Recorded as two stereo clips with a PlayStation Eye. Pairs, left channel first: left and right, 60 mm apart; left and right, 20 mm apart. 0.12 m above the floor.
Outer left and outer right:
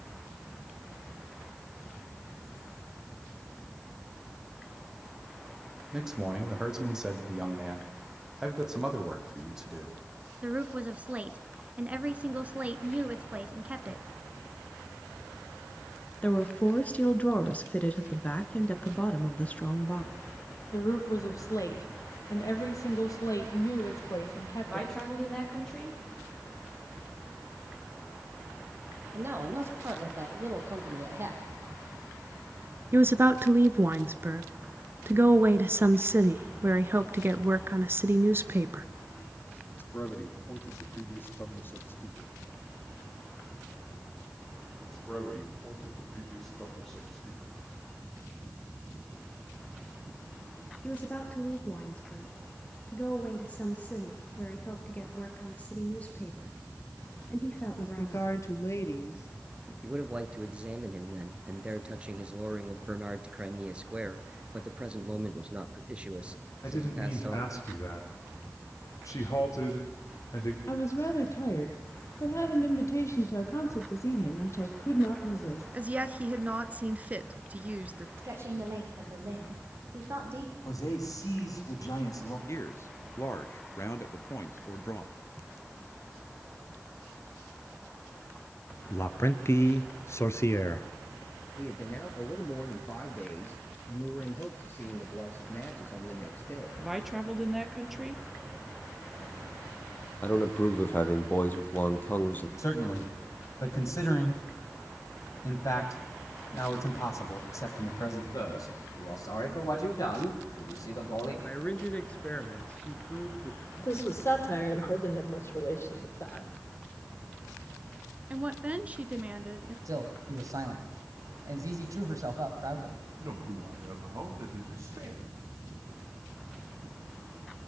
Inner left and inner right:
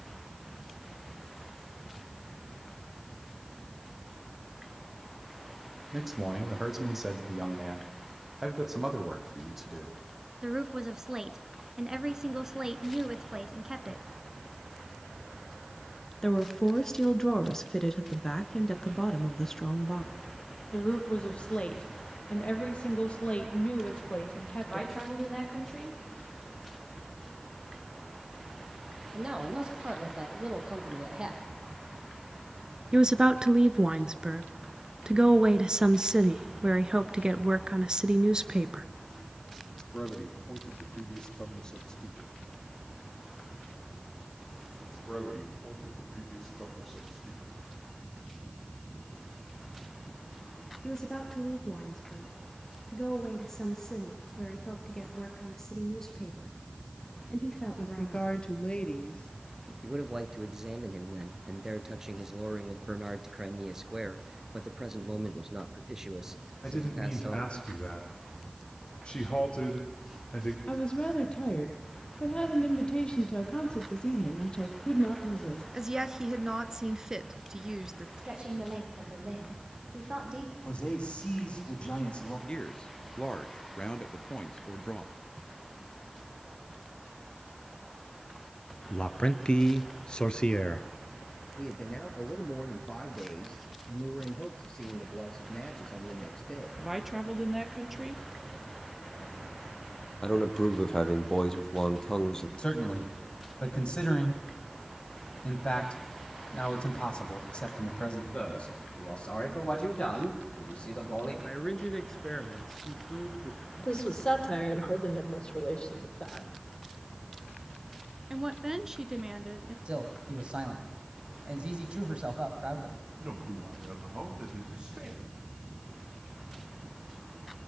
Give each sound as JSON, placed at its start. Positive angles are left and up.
{"t": 5.9, "sound": "a man speaking", "side_deg": -10, "distance_m": 4.5}
{"t": 10.4, "sound": "a woman speaking", "side_deg": -25, "distance_m": 1.4}
{"t": 16.2, "sound": "a woman speaking", "side_deg": 25, "distance_m": 1.8}
{"t": 20.7, "sound": "a woman speaking", "side_deg": 70, "distance_m": 4.5}
{"t": 24.6, "sound": "a woman speaking", "side_deg": 10, "distance_m": 9.0}
{"t": 29.1, "sound": "a man speaking", "side_deg": -40, "distance_m": 4.0}
{"t": 32.9, "sound": "a woman speaking", "side_deg": -40, "distance_m": 1.3}
{"t": 39.8, "sound": "a man speaking", "side_deg": 35, "distance_m": 4.5}
{"t": 44.9, "sound": "a man speaking", "side_deg": 5, "distance_m": 9.0}
{"t": 50.8, "sound": "a woman speaking", "side_deg": 25, "distance_m": 2.5}
{"t": 57.8, "sound": "a woman speaking", "side_deg": 50, "distance_m": 2.5}
{"t": 59.8, "sound": "a man speaking", "side_deg": -20, "distance_m": 1.8}
{"t": 66.6, "sound": "a man speaking", "side_deg": 65, "distance_m": 6.5}
{"t": 70.7, "sound": "a woman speaking", "side_deg": 55, "distance_m": 3.0}
{"t": 75.7, "sound": "a woman speaking", "side_deg": -25, "distance_m": 1.4}
{"t": 78.2, "sound": "a woman speaking", "side_deg": -40, "distance_m": 8.5}
{"t": 80.7, "sound": "a man speaking", "side_deg": 75, "distance_m": 7.0}
{"t": 82.5, "sound": "a man speaking", "side_deg": 50, "distance_m": 1.6}
{"t": 88.9, "sound": "a man speaking", "side_deg": 50, "distance_m": 1.7}
{"t": 91.6, "sound": "a man speaking", "side_deg": 35, "distance_m": 2.5}
{"t": 96.8, "sound": "a woman speaking", "side_deg": -5, "distance_m": 2.5}
{"t": 100.2, "sound": "a man speaking", "side_deg": 30, "distance_m": 3.0}
{"t": 102.6, "sound": "a man speaking", "side_deg": 60, "distance_m": 5.0}
{"t": 108.3, "sound": "a man speaking", "side_deg": 65, "distance_m": 7.5}
{"t": 111.4, "sound": "a man speaking", "side_deg": 25, "distance_m": 1.7}
{"t": 113.8, "sound": "a woman speaking", "side_deg": 45, "distance_m": 5.0}
{"t": 118.3, "sound": "a woman speaking", "side_deg": -25, "distance_m": 1.4}
{"t": 119.8, "sound": "a man speaking", "side_deg": -70, "distance_m": 4.5}
{"t": 123.2, "sound": "a man speaking", "side_deg": -50, "distance_m": 7.0}